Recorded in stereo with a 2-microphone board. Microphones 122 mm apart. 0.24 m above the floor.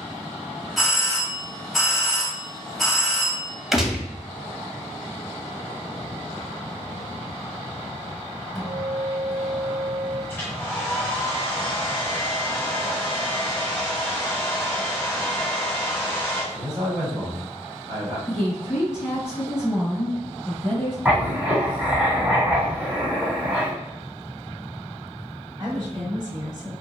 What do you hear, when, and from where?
0.8 s a doorbell: centre (ahead or behind), 1.4 m
3.7 s a gunshot: 5° right (ahead or behind), 0.7 m
8.6 s a guitar: centre (ahead or behind), 1.8 m
10.3 s a hair dryer: 15° left (ahead or behind), 1.6 m
16.5 s a man speaking: 35° right (ahead or behind), 1.9 m
18.3 s a woman speaking: 5° right (ahead or behind), 1.3 m
21.1 s writing: 10° right (ahead or behind), 1.6 m
25.6 s a woman speaking: 30° right (ahead or behind), 1.5 m